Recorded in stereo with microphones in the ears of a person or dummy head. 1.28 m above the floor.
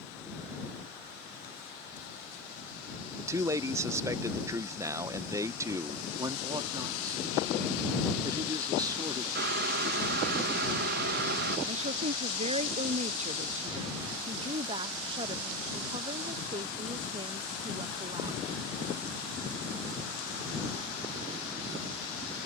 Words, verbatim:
The two ladies suspected the truth now, and they too. One ought not, but it is the sort of thing. I shall think you very ill-natured of him. He drew back, shuddering, and covering his face in his hands, he wept aloud.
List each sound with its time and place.
3.2 s a man speaking: 20° right (ahead or behind)
6.2 s a man speaking: 20° right (ahead or behind)
9.3 s boiling: 60° right (ahead or behind)
11.7 s a woman speaking: 40° right (ahead or behind)
14.3 s a woman speaking: 30° right (ahead or behind)